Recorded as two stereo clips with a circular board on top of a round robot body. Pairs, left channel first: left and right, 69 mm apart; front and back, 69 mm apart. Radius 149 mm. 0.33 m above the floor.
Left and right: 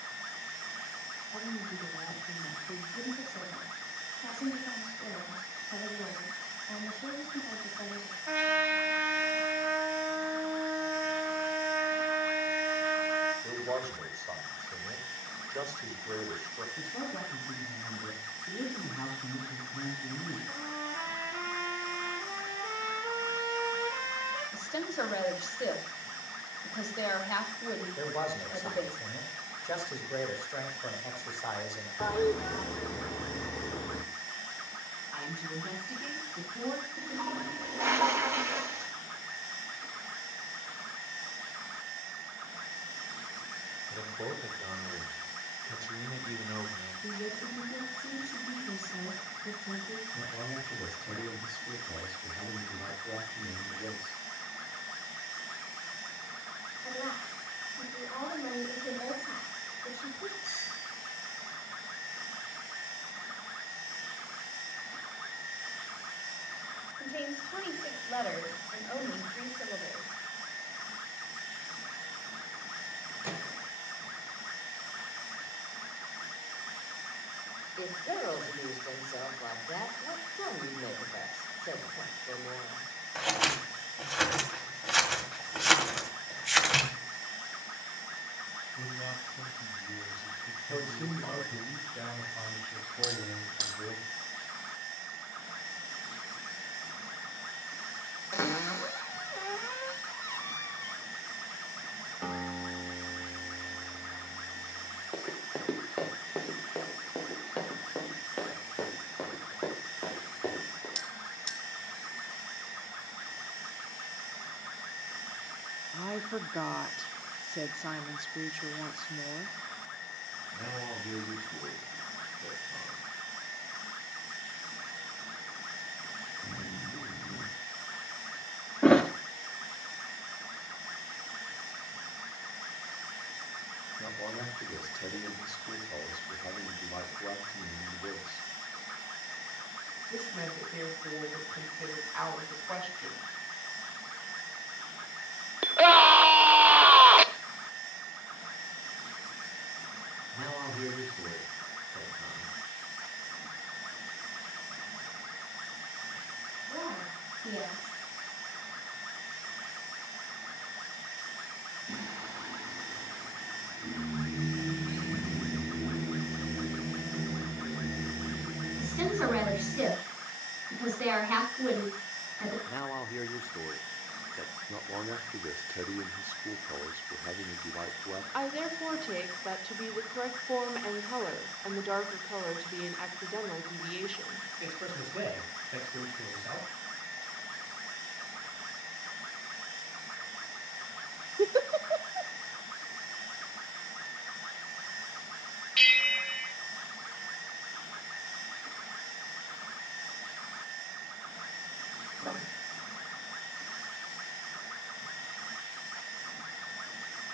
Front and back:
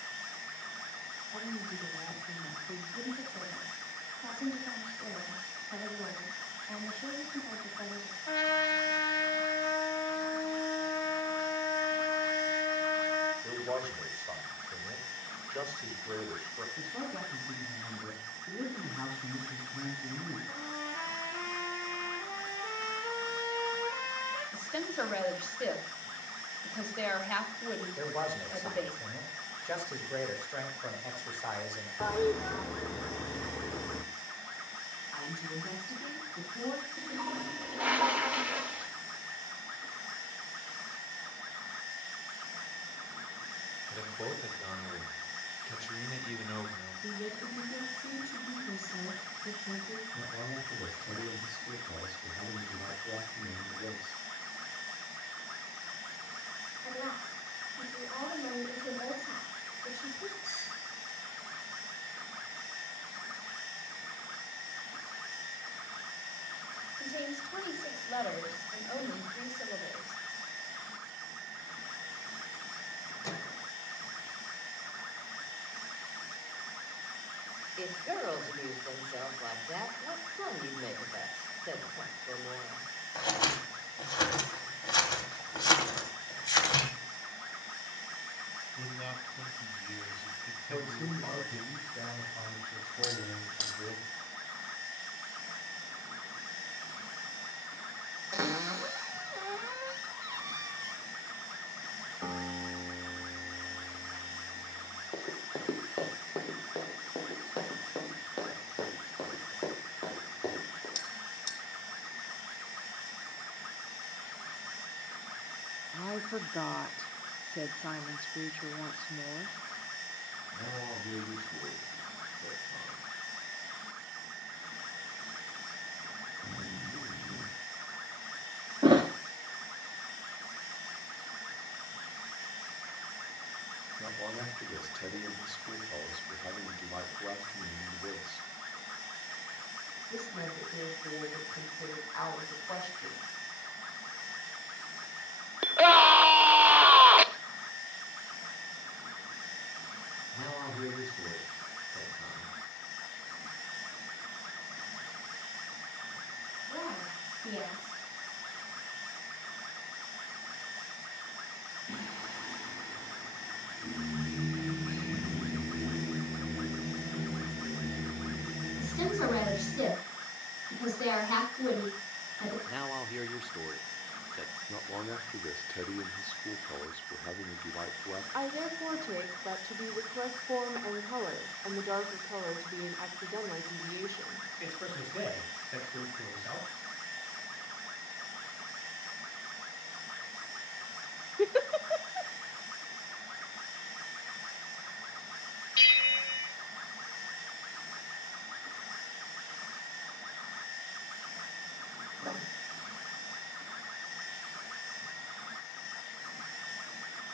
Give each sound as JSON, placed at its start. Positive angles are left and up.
{"t": 1.3, "sound": "a woman speaking", "azimuth_deg": 45, "distance_m": 3.0}
{"t": 2.9, "sound": "a woman speaking", "azimuth_deg": 70, "distance_m": 5.0}
{"t": 8.3, "sound": "a trumpet", "azimuth_deg": -30, "distance_m": 1.6}
{"t": 13.4, "sound": "a man speaking", "azimuth_deg": -120, "distance_m": 3.0}
{"t": 16.8, "sound": "a man speaking", "azimuth_deg": 75, "distance_m": 4.0}
{"t": 20.5, "sound": "a trumpet", "azimuth_deg": -45, "distance_m": 4.0}
{"t": 24.5, "sound": "a woman speaking", "azimuth_deg": 65, "distance_m": 2.5}
{"t": 28.0, "sound": "a man speaking", "azimuth_deg": 60, "distance_m": 3.5}
{"t": 32.0, "sound": "a toilet flushing", "azimuth_deg": 55, "distance_m": 1.1}
{"t": 35.1, "sound": "a woman speaking", "azimuth_deg": -35, "distance_m": 6.5}
{"t": 37.0, "sound": "a toilet flushing", "azimuth_deg": -120, "distance_m": 1.6}
{"t": 43.9, "sound": "a man speaking", "azimuth_deg": -90, "distance_m": 3.0}
{"t": 47.0, "sound": "a woman speaking", "azimuth_deg": 50, "distance_m": 4.5}
{"t": 50.1, "sound": "a man speaking", "azimuth_deg": 5, "distance_m": 9.5}
{"t": 56.8, "sound": "a woman speaking", "azimuth_deg": 40, "distance_m": 6.5}
{"t": 60.4, "sound": "a doorbell", "azimuth_deg": 45, "distance_m": 3.5}
{"t": 67.0, "sound": "a woman speaking", "azimuth_deg": 30, "distance_m": 2.5}
{"t": 73.2, "sound": "a microwave", "azimuth_deg": -35, "distance_m": 1.7}
{"t": 77.8, "sound": "a woman speaking", "azimuth_deg": 110, "distance_m": 2.5}
{"t": 83.2, "sound": "scissors", "azimuth_deg": -5, "distance_m": 2.5}
{"t": 88.8, "sound": "a man speaking", "azimuth_deg": 80, "distance_m": 3.0}
{"t": 90.7, "sound": "a man speaking", "azimuth_deg": 10, "distance_m": 6.0}
{"t": 93.0, "sound": "a bell", "azimuth_deg": -70, "distance_m": 3.5}
{"t": 98.3, "sound": "a cupboard door", "azimuth_deg": 135, "distance_m": 1.3}
{"t": 102.2, "sound": "a guitar", "azimuth_deg": -160, "distance_m": 1.8}
{"t": 105.1, "sound": "running footsteps", "azimuth_deg": 5, "distance_m": 3.5}
{"t": 111.0, "sound": "a bell", "azimuth_deg": 10, "distance_m": 1.9}
{"t": 115.9, "sound": "a woman speaking", "azimuth_deg": -30, "distance_m": 0.9}
{"t": 120.5, "sound": "a man speaking", "azimuth_deg": 20, "distance_m": 9.5}
{"t": 126.4, "sound": "a zipper", "azimuth_deg": 65, "distance_m": 1.5}
{"t": 128.8, "sound": "a thud", "azimuth_deg": 165, "distance_m": 1.6}
{"t": 134.0, "sound": "a man speaking", "azimuth_deg": 95, "distance_m": 2.5}
{"t": 140.1, "sound": "a woman speaking", "azimuth_deg": -20, "distance_m": 4.5}
{"t": 145.6, "sound": "a scream", "azimuth_deg": -135, "distance_m": 1.0}
{"t": 150.3, "sound": "a man speaking", "azimuth_deg": -40, "distance_m": 7.0}
{"t": 156.7, "sound": "a woman speaking", "azimuth_deg": -60, "distance_m": 5.5}
{"t": 161.9, "sound": "singing", "azimuth_deg": -55, "distance_m": 8.5}
{"t": 168.8, "sound": "a woman speaking", "azimuth_deg": -30, "distance_m": 6.5}
{"t": 172.7, "sound": "a man speaking", "azimuth_deg": 90, "distance_m": 1.0}
{"t": 174.7, "sound": "a man speaking", "azimuth_deg": -55, "distance_m": 1.1}
{"t": 178.3, "sound": "a woman speaking", "azimuth_deg": -165, "distance_m": 1.7}
{"t": 184.6, "sound": "a man speaking", "azimuth_deg": -65, "distance_m": 6.5}
{"t": 191.4, "sound": "a giggle", "azimuth_deg": -90, "distance_m": 0.6}
{"t": 195.8, "sound": "a bell", "azimuth_deg": 5, "distance_m": 0.5}
{"t": 202.2, "sound": "writing", "azimuth_deg": -150, "distance_m": 1.2}